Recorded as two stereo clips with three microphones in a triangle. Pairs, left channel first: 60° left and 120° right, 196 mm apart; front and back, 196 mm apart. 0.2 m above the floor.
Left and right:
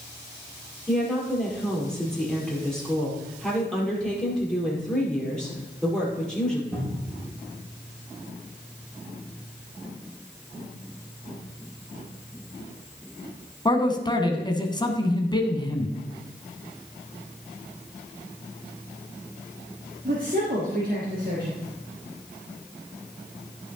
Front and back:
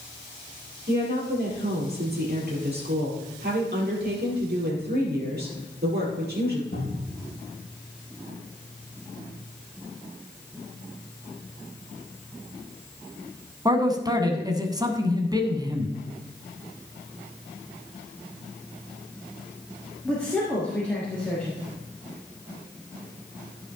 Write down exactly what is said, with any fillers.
He had not been at home since he entered the school, having undertaken to do in three years the work which usually Argo started as if something had bitten him. With Sybil's returned to the surgeon.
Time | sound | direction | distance
0.9 | a woman speaking | 145° left | 4.5 m
6.7 | a cupboard door | 40° right | 5 m
13.7 | a man speaking | 120° left | 1.6 m
20.1 | a woman speaking | 85° right | 3 m